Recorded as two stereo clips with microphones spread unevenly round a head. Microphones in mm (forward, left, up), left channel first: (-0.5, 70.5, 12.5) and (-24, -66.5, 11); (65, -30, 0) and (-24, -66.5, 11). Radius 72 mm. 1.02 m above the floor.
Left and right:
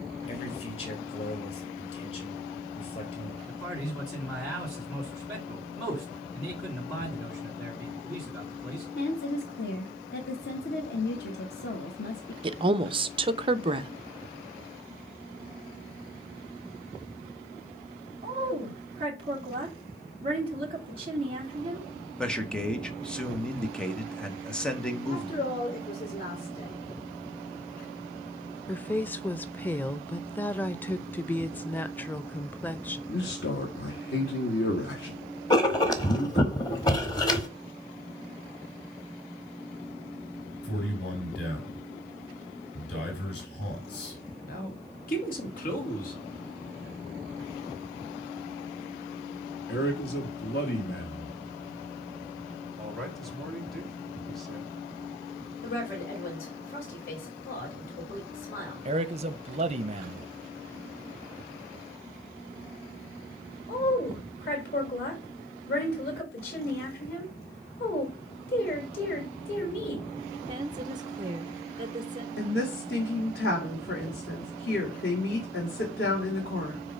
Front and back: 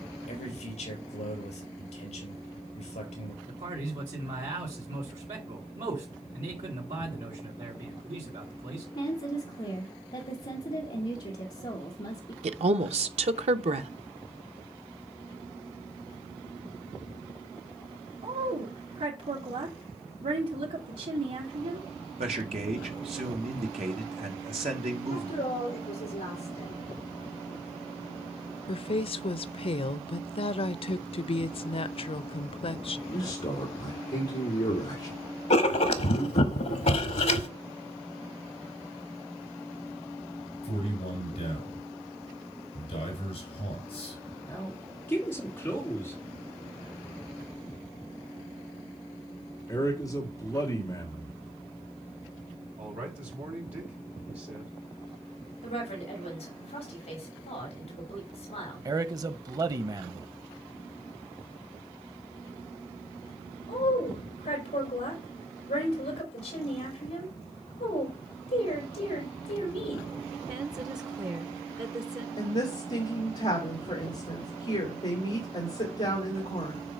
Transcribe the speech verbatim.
Every feature glow was intentional, reflecting the parties. What's in my house is most respectable. Most. And they couldn't abide the notion of there being police about the place. Hence it is clear that the sensitive and nutritive souls must be... It almost took her breath. Oh! Cried poor Gluck, running to look up the chimney after him. Measured gauge soon indicated an ascending movement. After all, it was his last day. Her face was pale, but that I took to be its natural complexion. You start by hating the irrational. Forty-one down. Divers' haunts. Now, give me some clothes. Eric is a bloody man. All right this morning, Dick, he said. The Reverend Edward's frosty face thawed into a bleak smile. Eric is a bloody man. Oh! Cried poor Gluck, running to look up the chimney after him. Oh, dear, dear, dear me. Hence it is clear that the sin... In this stinking tavern, for instance, here they meet and sit down in the corner.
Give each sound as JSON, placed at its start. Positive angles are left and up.
{"t": 0.3, "sound": "a man speaking", "azimuth_deg": 30, "distance_m": 4.0}
{"t": 3.5, "sound": "a man speaking", "azimuth_deg": 175, "distance_m": 3.5}
{"t": 8.9, "sound": "a woman speaking", "azimuth_deg": 70, "distance_m": 1.4}
{"t": 12.4, "sound": "a woman speaking", "azimuth_deg": -150, "distance_m": 0.8}
{"t": 18.2, "sound": "a woman speaking", "azimuth_deg": -150, "distance_m": 3.5}
{"t": 22.2, "sound": "a man speaking", "azimuth_deg": 165, "distance_m": 1.3}
{"t": 25.1, "sound": "a woman speaking", "azimuth_deg": 35, "distance_m": 3.5}
{"t": 28.7, "sound": "a woman speaking", "azimuth_deg": 0, "distance_m": 0.5}
{"t": 33.1, "sound": "a man speaking", "azimuth_deg": 65, "distance_m": 1.4}
{"t": 35.5, "sound": "writing", "azimuth_deg": 15, "distance_m": 0.9}
{"t": 40.6, "sound": "a man speaking", "azimuth_deg": 60, "distance_m": 5.0}
{"t": 44.5, "sound": "a man speaking", "azimuth_deg": 100, "distance_m": 2.5}
{"t": 49.7, "sound": "a man speaking", "azimuth_deg": 90, "distance_m": 2.5}
{"t": 52.8, "sound": "a man speaking", "azimuth_deg": 170, "distance_m": 3.0}
{"t": 55.6, "sound": "a woman speaking", "azimuth_deg": 50, "distance_m": 4.5}
{"t": 58.9, "sound": "a man speaking", "azimuth_deg": -115, "distance_m": 0.9}
{"t": 63.7, "sound": "a woman speaking", "azimuth_deg": 55, "distance_m": 4.0}
{"t": 70.5, "sound": "a woman speaking", "azimuth_deg": -130, "distance_m": 0.8}
{"t": 72.4, "sound": "a woman speaking", "azimuth_deg": 70, "distance_m": 3.0}